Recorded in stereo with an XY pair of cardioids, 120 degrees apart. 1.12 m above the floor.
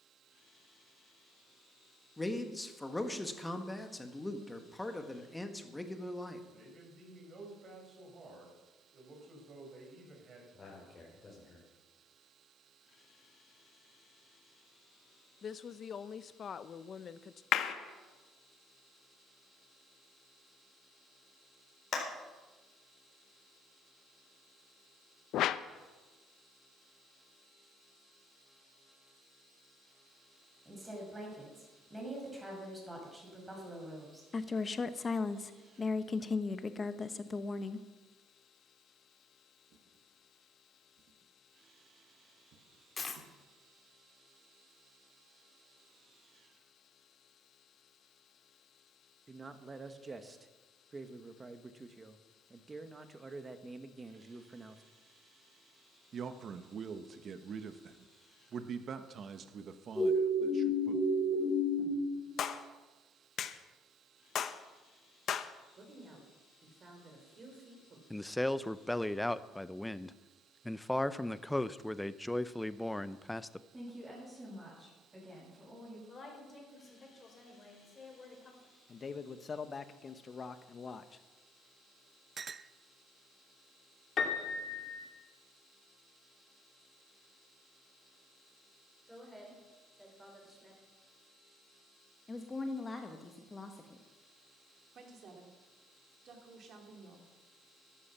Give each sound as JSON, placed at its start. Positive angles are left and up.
{"t": 2.2, "sound": "a man speaking", "azimuth_deg": 10, "distance_m": 1.5}
{"t": 6.5, "sound": "a man speaking", "azimuth_deg": -40, "distance_m": 5.0}
{"t": 10.5, "sound": "a man speaking", "azimuth_deg": 25, "distance_m": 4.0}
{"t": 15.4, "sound": "a woman speaking", "azimuth_deg": 40, "distance_m": 0.7}
{"t": 17.5, "sound": "a clap", "azimuth_deg": 65, "distance_m": 1.0}
{"t": 21.9, "sound": "a clap", "azimuth_deg": 45, "distance_m": 4.0}
{"t": 25.3, "sound": "a whoosh", "azimuth_deg": 65, "distance_m": 0.6}
{"t": 30.6, "sound": "a woman speaking", "azimuth_deg": -15, "distance_m": 5.5}
{"t": 34.3, "sound": "a woman speaking", "azimuth_deg": 25, "distance_m": 1.0}
{"t": 39.7, "sound": "a drawer", "azimuth_deg": -70, "distance_m": 6.0}
{"t": 43.0, "sound": "a dropped coin", "azimuth_deg": 30, "distance_m": 1.5}
{"t": 49.3, "sound": "a man speaking", "azimuth_deg": -20, "distance_m": 1.3}
{"t": 56.1, "sound": "a man speaking", "azimuth_deg": -45, "distance_m": 1.1}
{"t": 60.0, "sound": "a siren", "azimuth_deg": 0, "distance_m": 8.0}
{"t": 62.4, "sound": "a clap", "azimuth_deg": 55, "distance_m": 0.9}
{"t": 65.8, "sound": "a woman speaking", "azimuth_deg": -35, "distance_m": 4.5}
{"t": 68.1, "sound": "a man speaking", "azimuth_deg": 5, "distance_m": 0.6}
{"t": 73.7, "sound": "a woman speaking", "azimuth_deg": -15, "distance_m": 7.0}
{"t": 76.1, "sound": "a woman speaking", "azimuth_deg": 30, "distance_m": 5.0}
{"t": 78.9, "sound": "a man speaking", "azimuth_deg": 35, "distance_m": 1.0}
{"t": 82.4, "sound": "a clink", "azimuth_deg": -35, "distance_m": 0.5}
{"t": 84.2, "sound": "a piano", "azimuth_deg": 40, "distance_m": 2.5}
{"t": 89.1, "sound": "a woman speaking", "azimuth_deg": -5, "distance_m": 5.0}
{"t": 92.3, "sound": "a woman speaking", "azimuth_deg": 20, "distance_m": 1.2}
{"t": 95.0, "sound": "a woman speaking", "azimuth_deg": -50, "distance_m": 3.0}